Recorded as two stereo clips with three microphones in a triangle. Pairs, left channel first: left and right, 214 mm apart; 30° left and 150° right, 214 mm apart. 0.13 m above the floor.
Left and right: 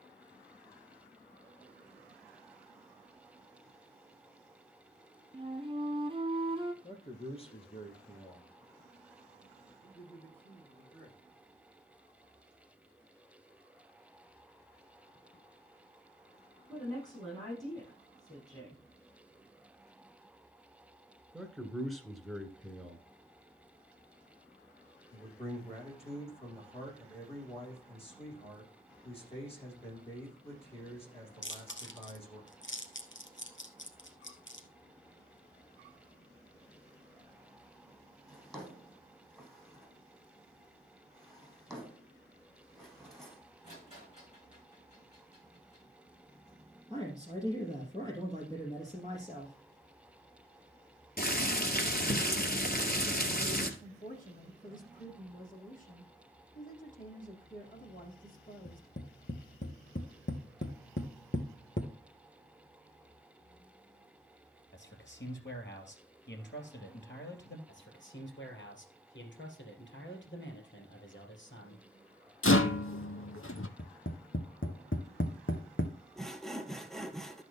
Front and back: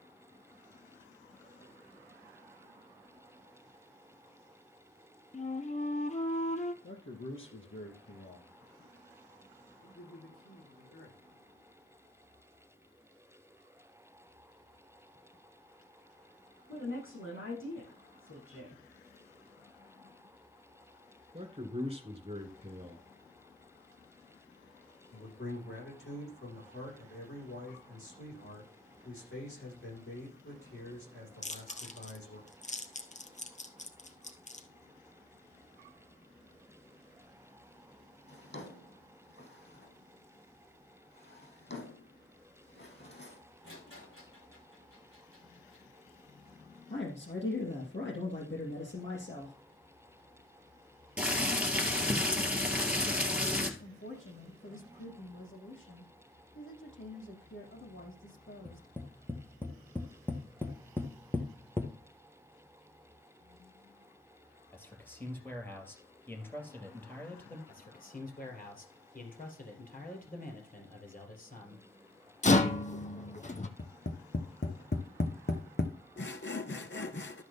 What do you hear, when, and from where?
5.3 s a flute: 30° right, 0.8 m
6.8 s a man speaking: 30° left, 2.5 m
9.8 s a man speaking: 25° left, 6 m
16.7 s a woman speaking: 20° left, 7.5 m
21.3 s a man speaking: straight behind, 1.6 m
25.1 s a man speaking: 30° left, 7 m
31.4 s chewing: 80° left, 1.5 m
38.3 s a drawer: straight ahead, 3 m
43.6 s a rattle: 35° left, 8 m
46.9 s a man speaking: 20° left, 2.5 m
51.2 s boiling: 125° left, 2.0 m
53.8 s a woman speaking: 40° left, 5 m
58.6 s tapping: 110° left, 1.2 m
64.7 s a man speaking: 110° left, 2.5 m
67.7 s a man speaking: 75° left, 3 m
72.4 s a rattle: 80° left, 0.7 m
73.8 s tapping: 65° left, 1.2 m
76.2 s sawing: straight ahead, 0.8 m